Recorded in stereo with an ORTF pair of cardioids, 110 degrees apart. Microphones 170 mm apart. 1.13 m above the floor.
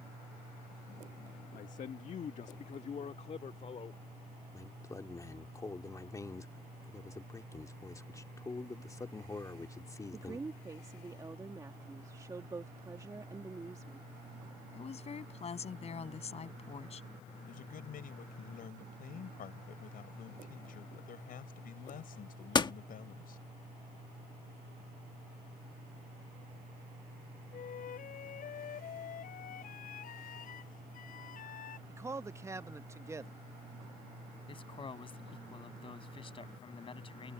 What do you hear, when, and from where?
1.5 s a man speaking: 55° left; by 4.0 s 40° left
4.5 s a man speaking: 20° left
10.1 s a woman speaking: 20° right
14.7 s a woman speaking: 40° left
17.5 s a man speaking: 55° left
22.6 s a door slam: 25° left
27.5 s a flute: 55° left
31.9 s a man speaking: 15° right
34.5 s a man speaking: 30° left